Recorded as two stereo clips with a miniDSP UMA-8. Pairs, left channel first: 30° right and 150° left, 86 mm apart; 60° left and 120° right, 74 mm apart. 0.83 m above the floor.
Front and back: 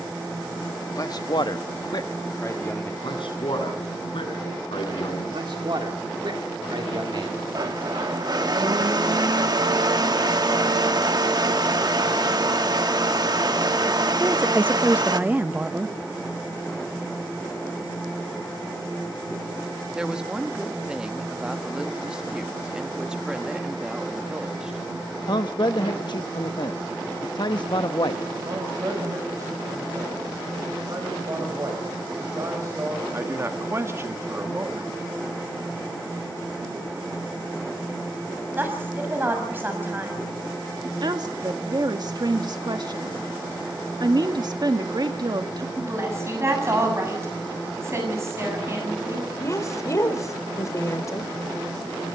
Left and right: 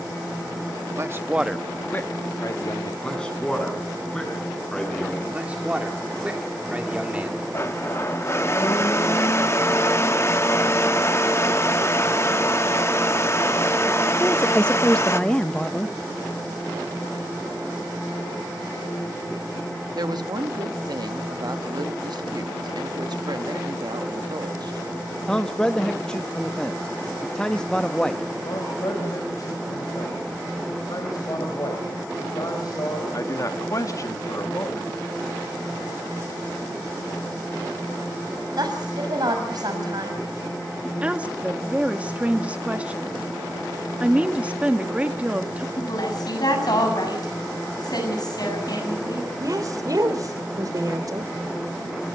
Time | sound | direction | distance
0.9 | a man speaking | 75° right | 1.3 m
3.0 | a man speaking | 20° right | 7 m
5.3 | a man speaking | 170° left | 2.5 m
7.5 | a blender | 115° left | 1.2 m
14.2 | a woman speaking | 115° left | 0.7 m
19.9 | a woman speaking | 130° right | 1.0 m
25.3 | a man speaking | 20° right | 0.7 m
28.4 | a man speaking | 100° left | 4.5 m
33.1 | a man speaking | 95° left | 1.9 m
38.6 | a woman speaking | 145° right | 6.5 m
40.8 | a woman speaking | 170° left | 1.7 m
45.8 | a woman speaking | 90° left | 7.5 m
49.4 | a woman speaking | 80° right | 3 m